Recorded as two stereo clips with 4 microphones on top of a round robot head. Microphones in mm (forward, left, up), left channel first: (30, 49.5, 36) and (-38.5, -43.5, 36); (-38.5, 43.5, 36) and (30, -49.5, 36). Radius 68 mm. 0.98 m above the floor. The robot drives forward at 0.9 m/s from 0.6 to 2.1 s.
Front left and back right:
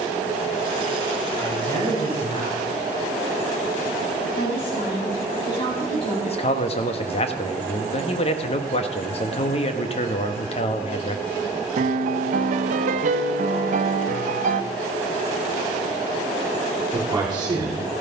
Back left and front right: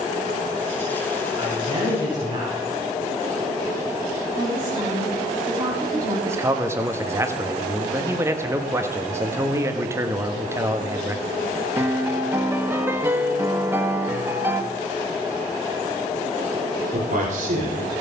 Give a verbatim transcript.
Calvinus almost exasperated him, but he would answer no questions until we had returned to our hotel and had breakfast. We're quite to see him.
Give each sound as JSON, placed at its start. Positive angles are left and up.
{"t": 1.4, "sound": "a man speaking", "azimuth_deg": 0, "distance_m": 4.5}
{"t": 4.3, "sound": "a woman speaking", "azimuth_deg": 10, "distance_m": 7.5}
{"t": 6.3, "sound": "a man speaking", "azimuth_deg": 15, "distance_m": 1.1}
{"t": 11.8, "sound": "a piano", "azimuth_deg": -125, "distance_m": 1.0}
{"t": 16.9, "sound": "a man speaking", "azimuth_deg": -65, "distance_m": 3.5}